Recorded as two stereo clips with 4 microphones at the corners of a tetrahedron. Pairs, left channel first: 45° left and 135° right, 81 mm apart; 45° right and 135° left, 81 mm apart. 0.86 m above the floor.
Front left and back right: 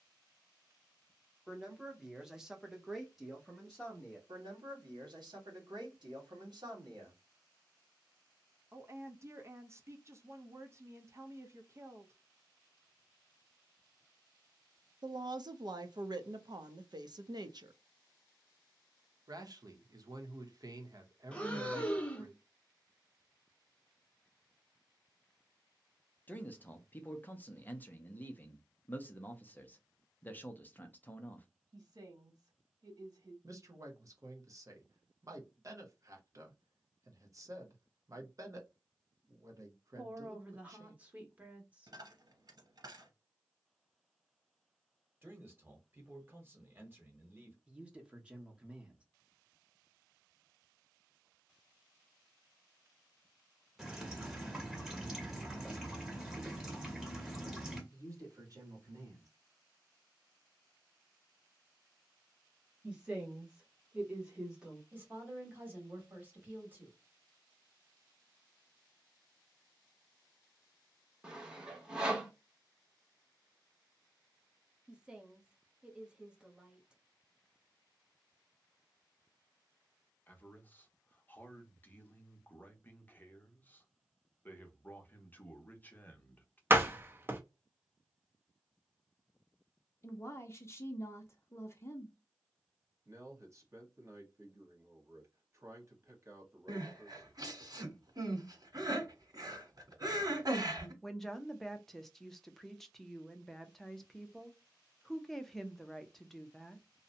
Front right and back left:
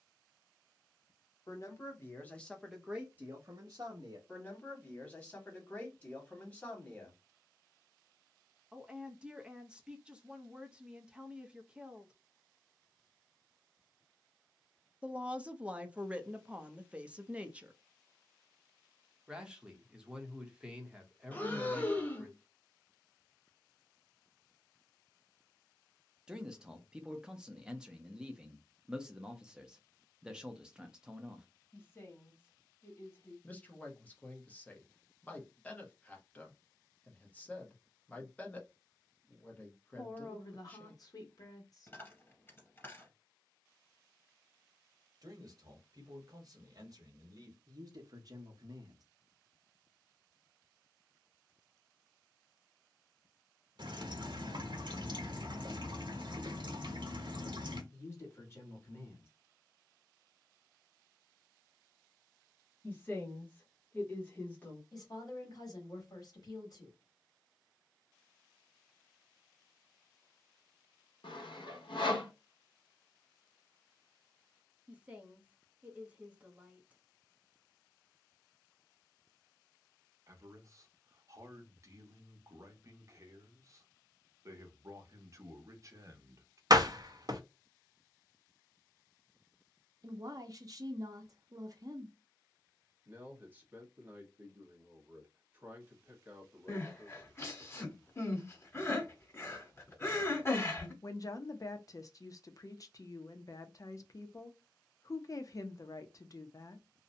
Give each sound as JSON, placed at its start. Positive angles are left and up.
{"t": 1.5, "sound": "a man speaking", "azimuth_deg": -55, "distance_m": 0.9}
{"t": 4.3, "sound": "a man speaking", "azimuth_deg": -115, "distance_m": 1.4}
{"t": 8.7, "sound": "a woman speaking", "azimuth_deg": -155, "distance_m": 0.7}
{"t": 15.0, "sound": "a woman speaking", "azimuth_deg": -150, "distance_m": 0.6}
{"t": 19.3, "sound": "a man speaking", "azimuth_deg": -150, "distance_m": 0.8}
{"t": 21.3, "sound": "breathing", "azimuth_deg": -15, "distance_m": 0.6}
{"t": 26.3, "sound": "a man speaking", "azimuth_deg": 65, "distance_m": 0.5}
{"t": 31.7, "sound": "a woman speaking", "azimuth_deg": -105, "distance_m": 1.7}
{"t": 33.4, "sound": "a man speaking", "azimuth_deg": -105, "distance_m": 0.8}
{"t": 40.0, "sound": "a woman speaking", "azimuth_deg": -65, "distance_m": 1.2}
{"t": 41.9, "sound": "a dropped coin", "azimuth_deg": -105, "distance_m": 1.7}
{"t": 45.2, "sound": "a man speaking", "azimuth_deg": 165, "distance_m": 1.1}
{"t": 47.7, "sound": "a man speaking", "azimuth_deg": 155, "distance_m": 0.8}
{"t": 53.8, "sound": "dripping", "azimuth_deg": 145, "distance_m": 0.9}
{"t": 57.9, "sound": "a man speaking", "azimuth_deg": -95, "distance_m": 1.7}
{"t": 62.8, "sound": "a woman speaking", "azimuth_deg": -70, "distance_m": 0.9}
{"t": 64.9, "sound": "a woman speaking", "azimuth_deg": -70, "distance_m": 1.5}
{"t": 71.2, "sound": "sawing", "azimuth_deg": -55, "distance_m": 0.9}
{"t": 74.9, "sound": "a woman speaking", "azimuth_deg": 170, "distance_m": 0.8}
{"t": 80.3, "sound": "a man speaking", "azimuth_deg": 105, "distance_m": 0.8}
{"t": 86.7, "sound": "a door slam", "azimuth_deg": 165, "distance_m": 0.5}
{"t": 90.0, "sound": "a woman speaking", "azimuth_deg": 100, "distance_m": 0.6}
{"t": 93.0, "sound": "a man speaking", "azimuth_deg": -170, "distance_m": 1.3}
{"t": 96.7, "sound": "crying", "azimuth_deg": -100, "distance_m": 1.4}
{"t": 101.0, "sound": "a woman speaking", "azimuth_deg": -40, "distance_m": 0.5}